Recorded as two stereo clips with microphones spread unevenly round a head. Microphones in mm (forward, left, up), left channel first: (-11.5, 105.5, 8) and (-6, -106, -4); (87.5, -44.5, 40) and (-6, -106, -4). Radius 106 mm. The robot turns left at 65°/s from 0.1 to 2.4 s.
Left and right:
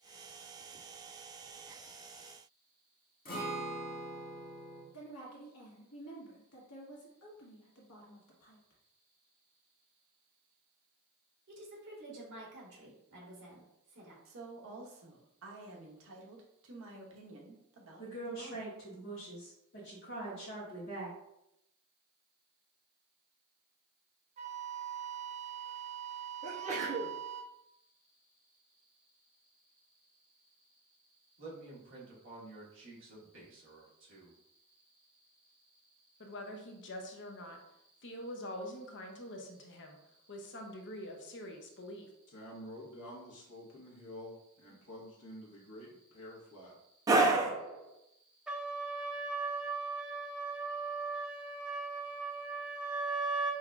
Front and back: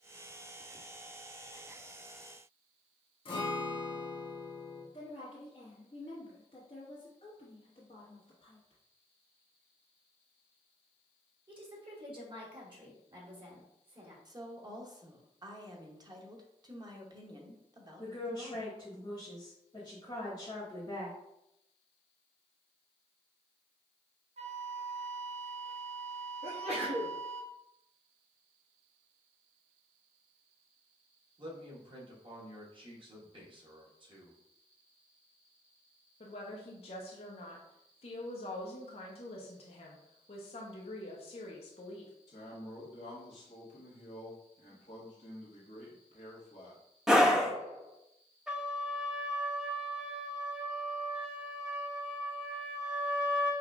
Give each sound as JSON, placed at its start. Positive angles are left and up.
{"t": 3.2, "sound": "a guitar", "azimuth_deg": 50, "distance_m": 1.2}
{"t": 4.9, "sound": "a woman speaking", "azimuth_deg": 95, "distance_m": 1.3}
{"t": 11.5, "sound": "a woman speaking", "azimuth_deg": -115, "distance_m": 1.9}
{"t": 14.2, "sound": "a woman speaking", "azimuth_deg": -105, "distance_m": 1.0}
{"t": 18.0, "sound": "a woman speaking", "azimuth_deg": 100, "distance_m": 1.1}
{"t": 24.4, "sound": "a flute", "azimuth_deg": -145, "distance_m": 0.6}
{"t": 26.4, "sound": "a sneeze", "azimuth_deg": -145, "distance_m": 1.3}
{"t": 31.4, "sound": "a man speaking", "azimuth_deg": -115, "distance_m": 1.3}
{"t": 36.2, "sound": "a woman speaking", "azimuth_deg": 85, "distance_m": 0.6}
{"t": 42.3, "sound": "a man speaking", "azimuth_deg": 85, "distance_m": 1.1}
{"t": 47.1, "sound": "a scream", "azimuth_deg": -135, "distance_m": 0.6}
{"t": 48.5, "sound": "a trumpet", "azimuth_deg": -165, "distance_m": 0.5}